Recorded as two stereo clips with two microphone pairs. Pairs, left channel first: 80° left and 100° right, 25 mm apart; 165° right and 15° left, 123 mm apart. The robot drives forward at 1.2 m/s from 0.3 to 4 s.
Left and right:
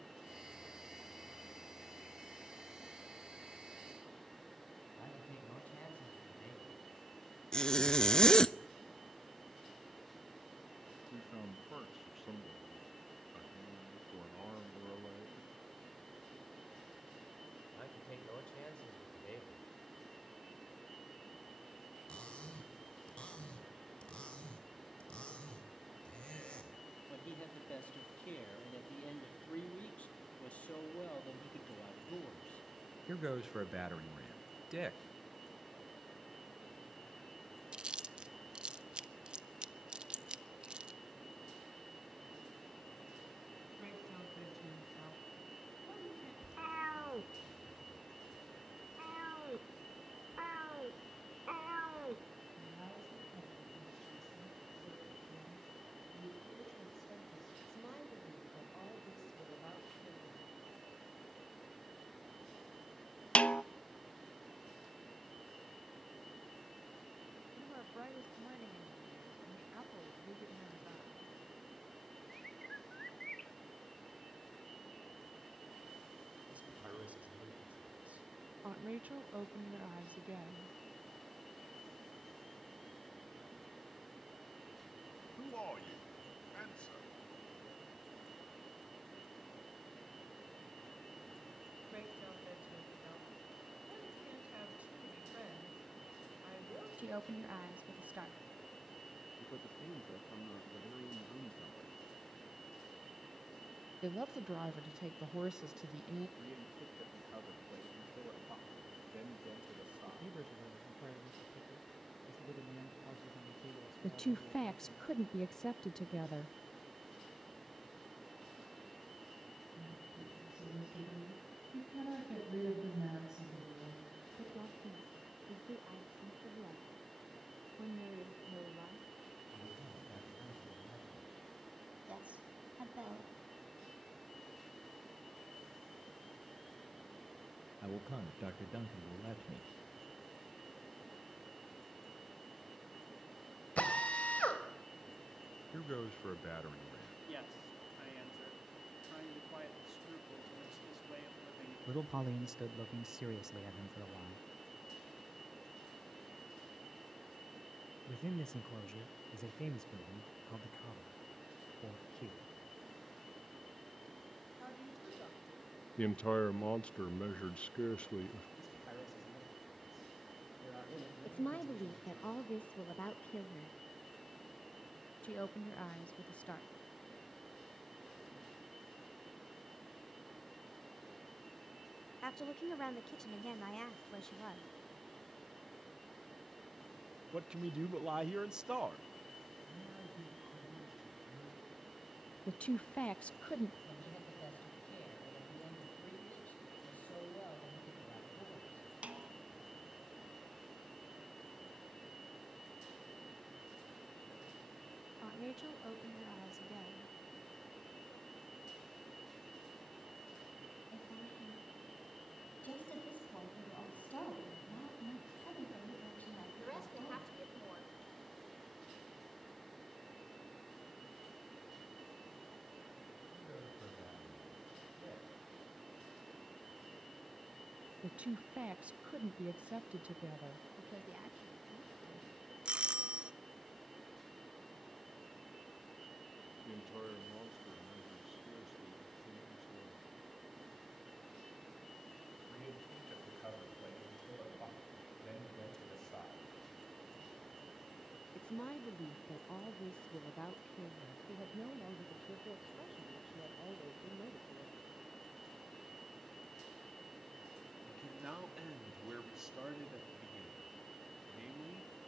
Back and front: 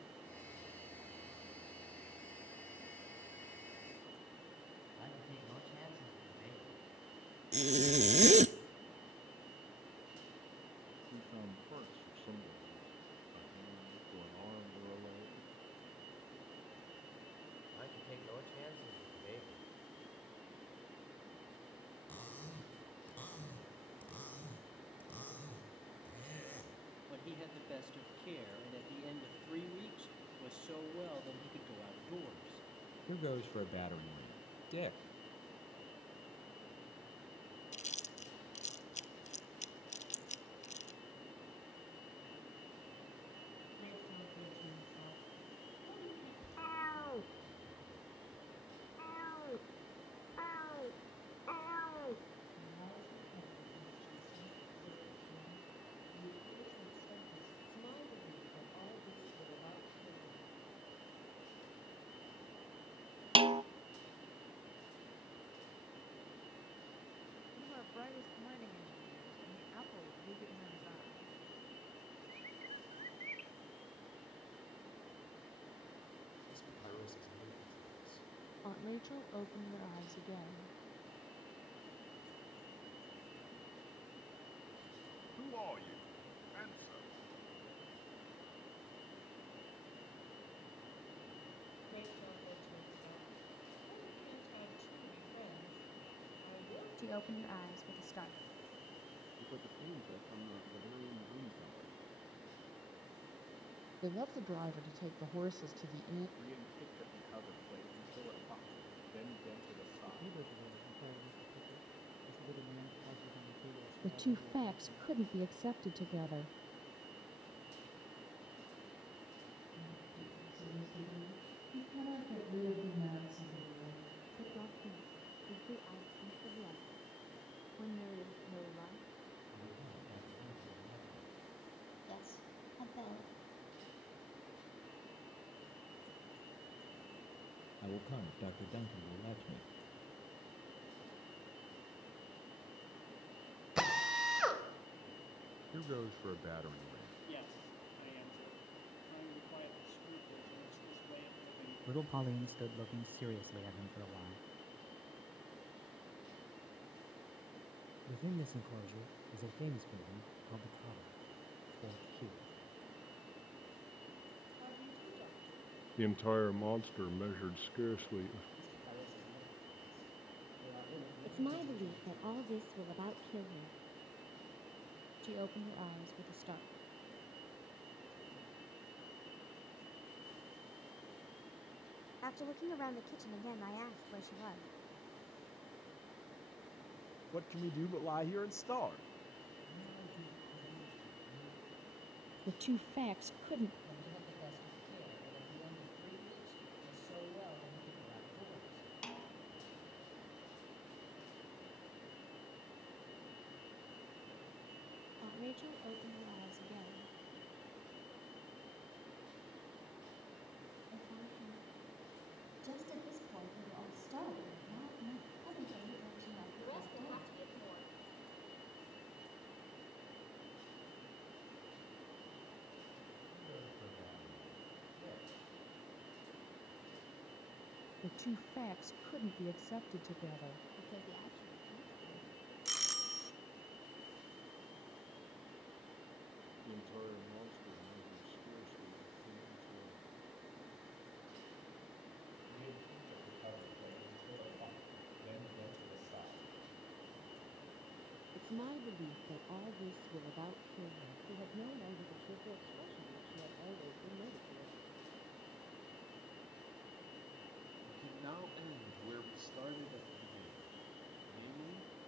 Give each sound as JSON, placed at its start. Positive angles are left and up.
{"t": 5.0, "sound": "a man speaking", "azimuth_deg": 100, "distance_m": 8.0}
{"t": 7.5, "sound": "a zipper", "azimuth_deg": 20, "distance_m": 0.6}
{"t": 11.1, "sound": "a man speaking", "azimuth_deg": -20, "distance_m": 1.1}
{"t": 17.7, "sound": "a man speaking", "azimuth_deg": 120, "distance_m": 4.0}
{"t": 22.1, "sound": "cutlery clinking", "azimuth_deg": 120, "distance_m": 4.0}
{"t": 27.1, "sound": "a man speaking", "azimuth_deg": 100, "distance_m": 2.5}
{"t": 33.1, "sound": "a man speaking", "azimuth_deg": -170, "distance_m": 1.0}
{"t": 37.7, "sound": "chewing", "azimuth_deg": -150, "distance_m": 0.9}
{"t": 43.8, "sound": "a woman speaking", "azimuth_deg": 165, "distance_m": 9.0}
{"t": 46.4, "sound": "a cat meowing", "azimuth_deg": -115, "distance_m": 1.0}
{"t": 52.6, "sound": "a woman speaking", "azimuth_deg": 160, "distance_m": 7.0}
{"t": 57.6, "sound": "a woman speaking", "azimuth_deg": 150, "distance_m": 5.0}
{"t": 63.4, "sound": "a snare drum", "azimuth_deg": 55, "distance_m": 0.5}
{"t": 67.6, "sound": "a woman speaking", "azimuth_deg": -65, "distance_m": 1.8}
{"t": 72.3, "sound": "a bird", "azimuth_deg": 15, "distance_m": 0.5}
{"t": 76.5, "sound": "a man speaking", "azimuth_deg": -120, "distance_m": 3.5}
{"t": 78.6, "sound": "a woman speaking", "azimuth_deg": -105, "distance_m": 0.9}
{"t": 85.4, "sound": "a man speaking", "azimuth_deg": 120, "distance_m": 1.9}
{"t": 91.9, "sound": "a woman speaking", "azimuth_deg": -130, "distance_m": 4.5}
{"t": 97.0, "sound": "a woman speaking", "azimuth_deg": -100, "distance_m": 2.0}
{"t": 99.4, "sound": "a man speaking", "azimuth_deg": 65, "distance_m": 1.2}
{"t": 104.0, "sound": "a woman speaking", "azimuth_deg": -35, "distance_m": 1.1}
{"t": 106.4, "sound": "a man speaking", "azimuth_deg": -65, "distance_m": 1.6}
{"t": 110.1, "sound": "a man speaking", "azimuth_deg": -10, "distance_m": 1.1}
{"t": 114.0, "sound": "a woman speaking", "azimuth_deg": 25, "distance_m": 0.6}
{"t": 119.8, "sound": "a woman speaking", "azimuth_deg": -35, "distance_m": 8.5}
{"t": 124.5, "sound": "a woman speaking", "azimuth_deg": -85, "distance_m": 1.5}
{"t": 129.5, "sound": "a man speaking", "azimuth_deg": 0, "distance_m": 8.5}
{"t": 132.1, "sound": "a woman speaking", "azimuth_deg": -125, "distance_m": 3.0}
{"t": 137.8, "sound": "a man speaking", "azimuth_deg": -155, "distance_m": 1.0}
{"t": 143.8, "sound": "a drill", "azimuth_deg": 100, "distance_m": 3.5}
{"t": 145.7, "sound": "a man speaking", "azimuth_deg": 60, "distance_m": 0.5}
{"t": 147.3, "sound": "a man speaking", "azimuth_deg": 180, "distance_m": 1.7}
{"t": 151.9, "sound": "a man speaking", "azimuth_deg": -45, "distance_m": 0.6}
{"t": 158.1, "sound": "a man speaking", "azimuth_deg": 25, "distance_m": 0.8}
{"t": 164.6, "sound": "a woman speaking", "azimuth_deg": -20, "distance_m": 5.0}
{"t": 166.0, "sound": "a man speaking", "azimuth_deg": 120, "distance_m": 0.6}
{"t": 168.6, "sound": "a man speaking", "azimuth_deg": -15, "distance_m": 2.5}
{"t": 171.2, "sound": "a woman speaking", "azimuth_deg": 60, "distance_m": 1.0}
{"t": 175.2, "sound": "a woman speaking", "azimuth_deg": 55, "distance_m": 0.7}
{"t": 182.2, "sound": "a woman speaking", "azimuth_deg": 140, "distance_m": 0.8}
{"t": 187.3, "sound": "a man speaking", "azimuth_deg": -120, "distance_m": 0.6}
{"t": 189.7, "sound": "a man speaking", "azimuth_deg": -170, "distance_m": 8.5}
{"t": 192.5, "sound": "a woman speaking", "azimuth_deg": 45, "distance_m": 0.8}
{"t": 193.9, "sound": "a man speaking", "azimuth_deg": 80, "distance_m": 6.5}
{"t": 199.0, "sound": "a snare drum", "azimuth_deg": -80, "distance_m": 2.5}
{"t": 205.2, "sound": "a woman speaking", "azimuth_deg": -15, "distance_m": 2.0}
{"t": 210.9, "sound": "a woman speaking", "azimuth_deg": 85, "distance_m": 9.0}
{"t": 216.6, "sound": "a woman speaking", "azimuth_deg": 155, "distance_m": 4.5}
{"t": 223.3, "sound": "a man speaking", "azimuth_deg": -35, "distance_m": 5.0}
{"t": 228.0, "sound": "a woman speaking", "azimuth_deg": -100, "distance_m": 1.0}
{"t": 230.8, "sound": "a woman speaking", "azimuth_deg": -115, "distance_m": 1.3}
{"t": 232.7, "sound": "a doorbell", "azimuth_deg": -70, "distance_m": 0.6}
{"t": 236.7, "sound": "a man speaking", "azimuth_deg": -15, "distance_m": 1.3}
{"t": 242.5, "sound": "a man speaking", "azimuth_deg": 5, "distance_m": 7.5}
{"t": 248.3, "sound": "a woman speaking", "azimuth_deg": 55, "distance_m": 0.5}
{"t": 251.3, "sound": "a woman speaking", "azimuth_deg": -20, "distance_m": 1.0}
{"t": 257.9, "sound": "a man speaking", "azimuth_deg": -30, "distance_m": 2.0}